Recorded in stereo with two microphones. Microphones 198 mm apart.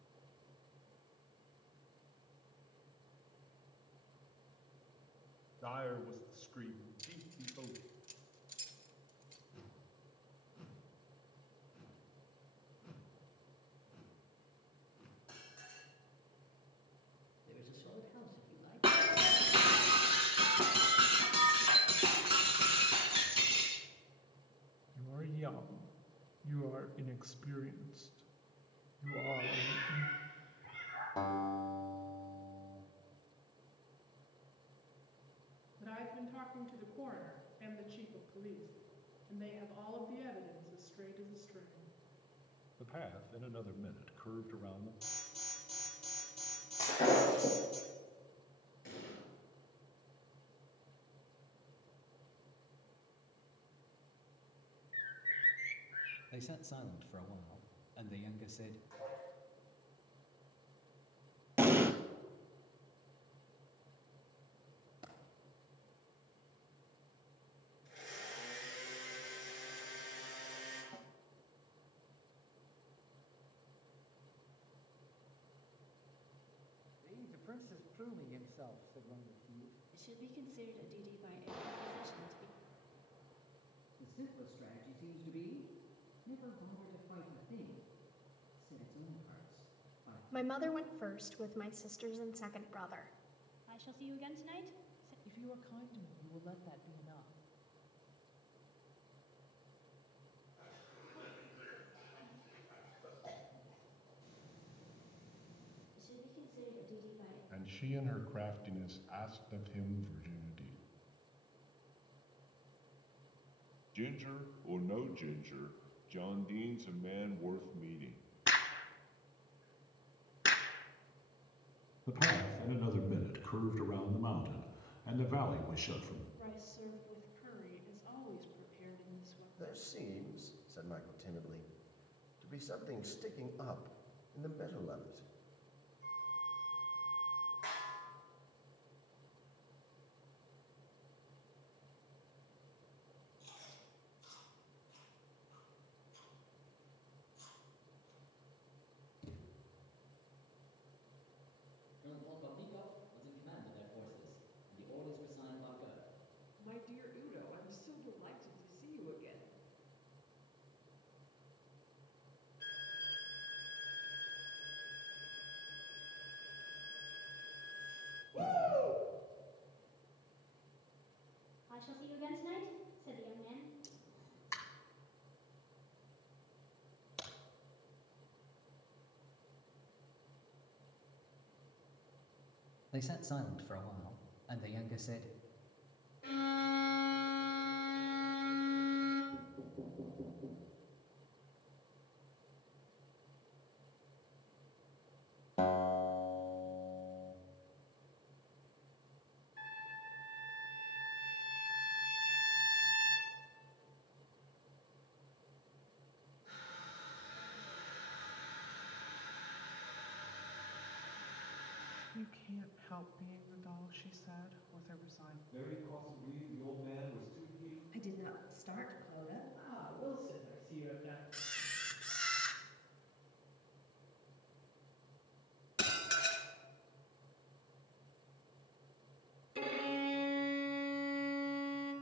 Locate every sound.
5.6 s a man speaking: 5° left (ahead or behind), 1.4 m
7.0 s keys jangling: 45° right (ahead or behind), 1.2 m
9.5 s a whoosh: 5° left (ahead or behind), 3 m
15.3 s dishes clattering: 5° left (ahead or behind), 7.5 m
17.5 s a man speaking: 45° left (ahead or behind), 3.5 m
18.8 s breaking glass: 30° right (ahead or behind), 1.4 m
24.9 s a woman speaking: 5° right (ahead or behind), 1.0 m
29.1 s a cat meowing: 80° left, 9.5 m
31.2 s a guitar: 20° left (ahead or behind), 1.7 m
35.8 s a woman speaking: centre (ahead or behind), 4.5 m
42.8 s a man speaking: 5° left (ahead or behind), 1.0 m
45.0 s an alarm: 5° left (ahead or behind), 6.5 m
46.8 s breaking glass: 35° left (ahead or behind), 8 m
48.9 s an explosion: 75° left (ahead or behind), 3 m
54.9 s a bird: 35° left (ahead or behind), 0.8 m
56.3 s a man speaking: 35° left (ahead or behind), 1.1 m
58.9 s dishes clattering: 20° left (ahead or behind), 9.5 m
61.6 s an explosion: 10° right (ahead or behind), 0.9 m
65.0 s a dropped coin: 25° right (ahead or behind), 2.5 m
67.8 s a blender: 70° left (ahead or behind), 5 m
70.9 s a snare drum: 20° left (ahead or behind), 1.0 m
77.0 s a man speaking: 10° right (ahead or behind), 1.2 m
79.9 s a woman speaking: 45° right (ahead or behind), 1.7 m
81.5 s an explosion: 5° right (ahead or behind), 3 m
84.0 s a man speaking: 60° left (ahead or behind), 2 m
90.3 s a woman speaking: 5° left (ahead or behind), 0.9 m
93.7 s a woman speaking: 35° right (ahead or behind), 1.3 m
95.2 s a woman speaking: 25° left (ahead or behind), 1.3 m
100.6 s a cough: 25° left (ahead or behind), 8 m
104.2 s a hiss: 55° left (ahead or behind), 8.5 m
106.0 s a woman speaking: 50° left (ahead or behind), 7.5 m
107.5 s a man speaking: centre (ahead or behind), 1.8 m
114.0 s a man speaking: 40° right (ahead or behind), 1.1 m
118.5 s a crack: 75° left (ahead or behind), 0.7 m
122.1 s a man speaking: 20° left (ahead or behind), 2.5 m
126.4 s a woman speaking: 55° left (ahead or behind), 2.5 m
129.6 s a man speaking: 15° left (ahead or behind), 1.6 m
136.0 s a flute: 60° left (ahead or behind), 4.5 m
137.6 s a snare drum: 65° left (ahead or behind), 9 m
143.4 s chewing: 55° left (ahead or behind), 7 m
149.2 s a thud: 55° left (ahead or behind), 3 m
152.0 s a man speaking: 70° left (ahead or behind), 8 m
156.6 s a woman speaking: 40° left (ahead or behind), 3.5 m
162.6 s a violin: 60° right (ahead or behind), 1.0 m
168.3 s a shout: 35° left (ahead or behind), 7 m
171.7 s a woman speaking: 15° left (ahead or behind), 8 m
173.8 s a pop: 15° left (ahead or behind), 2 m
177.2 s a crack: centre (ahead or behind), 2.5 m
182.9 s a man speaking: 20° left (ahead or behind), 1.6 m
186.2 s a violin: 55° left (ahead or behind), 3 m
189.3 s knocking: 25° right (ahead or behind), 3.5 m
195.6 s a guitar: 35° left (ahead or behind), 1.0 m
199.6 s a trumpet: 50° left (ahead or behind), 3.5 m
206.4 s crushing: 55° left (ahead or behind), 8.5 m
212.1 s a woman speaking: 15° left (ahead or behind), 1.2 m
215.5 s a man speaking: 15° left (ahead or behind), 7.5 m
217.9 s a woman speaking: 50° left (ahead or behind), 3 m
219.5 s a man speaking: 40° left (ahead or behind), 6.5 m
221.3 s a camera shutter: 5° left (ahead or behind), 1.4 m
225.8 s dishes clattering: 70° left (ahead or behind), 2.0 m
229.6 s a violin: 30° right (ahead or behind), 2.5 m